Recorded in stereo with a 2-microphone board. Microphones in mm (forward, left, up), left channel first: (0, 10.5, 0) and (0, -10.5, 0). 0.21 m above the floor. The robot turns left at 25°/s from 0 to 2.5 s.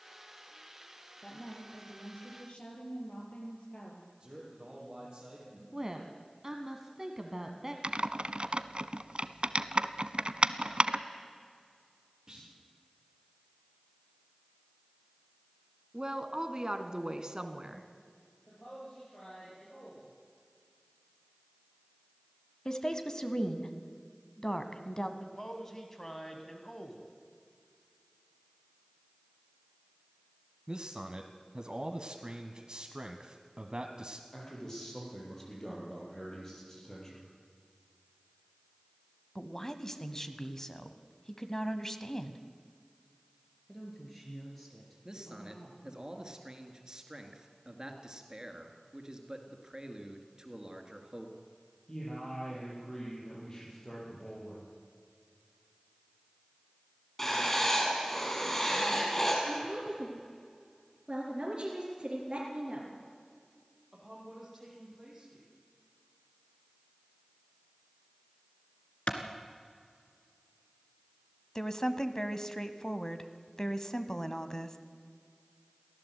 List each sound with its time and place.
1.2 s a woman speaking: 135° left, 5 m; by 4.1 s 105° left, 5 m
4.2 s a man speaking: 35° right (ahead or behind), 8.5 m
5.7 s a woman speaking: 25° right (ahead or behind), 1.4 m
7.8 s typing on a keyboard: 55° right (ahead or behind), 0.6 m
12.3 s a clunk: 25° right (ahead or behind), 7 m
15.9 s a woman speaking: 35° right (ahead or behind), 1.7 m
18.5 s a man speaking: 50° left (ahead or behind), 8 m
22.6 s a woman speaking: 35° left (ahead or behind), 1.5 m
25.2 s a man speaking: 20° left (ahead or behind), 1.9 m
30.7 s a man speaking: 40° right (ahead or behind), 1.2 m
34.3 s a man speaking: 25° left (ahead or behind), 7 m
39.4 s a man speaking: 25° left (ahead or behind), 1.2 m
43.7 s a woman speaking: 10° left (ahead or behind), 3.5 m
45.0 s a man speaking: 35° right (ahead or behind), 2.5 m
51.9 s a man speaking: 35° left (ahead or behind), 8 m
57.2 s writing: 15° left (ahead or behind), 7 m
59.5 s a woman speaking: 45° right (ahead or behind), 4 m
63.9 s a woman speaking: 15° right (ahead or behind), 8.5 m
69.1 s a clap: 65° left (ahead or behind), 2.0 m
71.5 s a woman speaking: 30° left (ahead or behind), 1.1 m